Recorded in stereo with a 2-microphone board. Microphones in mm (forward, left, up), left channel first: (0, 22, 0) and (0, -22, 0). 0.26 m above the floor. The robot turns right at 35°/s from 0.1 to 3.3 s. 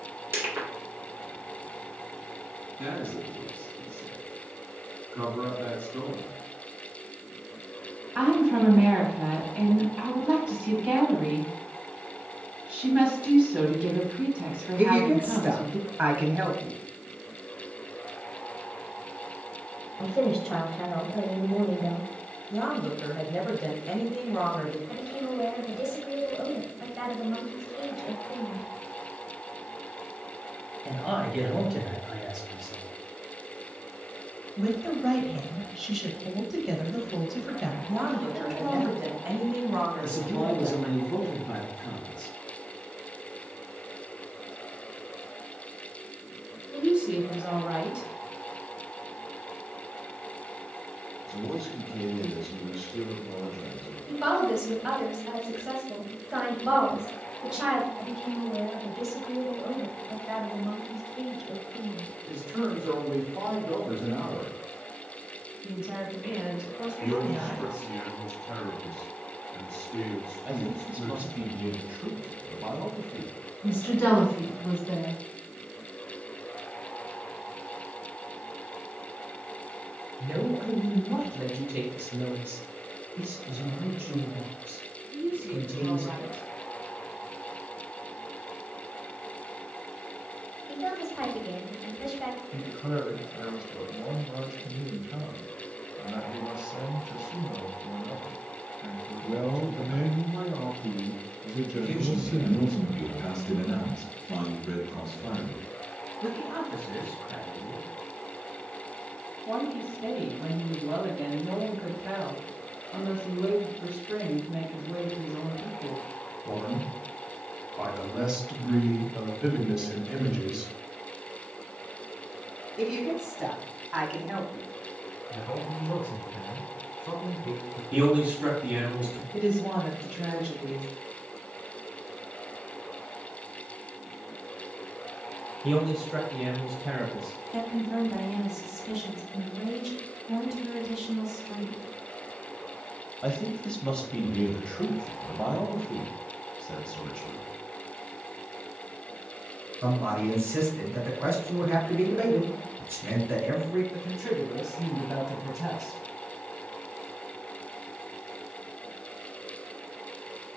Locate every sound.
0.3 s crushing: 65° right (ahead or behind), 2.5 m; by 0.7 s 60° right (ahead or behind), 2.5 m
2.8 s a man speaking: 40° right (ahead or behind), 2 m; by 6.3 s 50° right (ahead or behind), 2 m
8.2 s a woman speaking: 35° right (ahead or behind), 1.9 m
14.8 s a woman speaking: 40° right (ahead or behind), 1.2 m
20.0 s a woman speaking: 15° left (ahead or behind), 0.9 m
22.5 s a woman speaking: 20° left (ahead or behind), 1.0 m
24.9 s a woman speaking: 15° right (ahead or behind), 1.2 m
30.9 s a man speaking: 10° right (ahead or behind), 1.5 m
34.6 s a woman speaking: 5° right (ahead or behind), 0.9 m
37.9 s a woman speaking: 50° right (ahead or behind), 1.8 m
40.0 s a man speaking: 25° left (ahead or behind), 2.0 m
46.7 s a woman speaking: 25° right (ahead or behind), 1.1 m
51.3 s a man speaking: 10° left (ahead or behind), 2 m
54.1 s a woman speaking: 15° right (ahead or behind), 1.3 m
58.0 s a woman speaking: centre (ahead or behind), 1.1 m
62.3 s a man speaking: 30° right (ahead or behind), 2.5 m
65.6 s a woman speaking: 20° right (ahead or behind), 1.3 m
67.0 s a man speaking: 30° left (ahead or behind), 2 m
70.5 s a man speaking: 35° right (ahead or behind), 1.4 m
73.6 s a woman speaking: 45° left (ahead or behind), 2.5 m
80.2 s a woman speaking: 55° right (ahead or behind), 2.5 m
85.1 s a woman speaking: 55° right (ahead or behind), 1.8 m
90.7 s a woman speaking: 5° right (ahead or behind), 1.3 m
92.5 s a man speaking: 20° right (ahead or behind), 1.0 m
99.2 s a man speaking: 20° right (ahead or behind), 1.0 m
101.7 s a man speaking: 20° left (ahead or behind), 1.8 m
106.2 s a man speaking: 40° right (ahead or behind), 2.0 m
109.5 s a woman speaking: 30° right (ahead or behind), 1.3 m
116.5 s a man speaking: 15° right (ahead or behind), 1.3 m
122.8 s a woman speaking: 15° right (ahead or behind), 1.5 m
125.3 s a man speaking: 45° left (ahead or behind), 1.6 m
127.9 s a man speaking: 30° right (ahead or behind), 1.4 m
129.3 s a woman speaking: 25° right (ahead or behind), 1.4 m
135.6 s a man speaking: 5° left (ahead or behind), 0.9 m
137.5 s a woman speaking: 10° right (ahead or behind), 1.9 m
143.2 s a man speaking: 25° left (ahead or behind), 1.0 m
149.8 s a man speaking: 60° right (ahead or behind), 3 m
153.9 s a man speaking: 5° right (ahead or behind), 2 m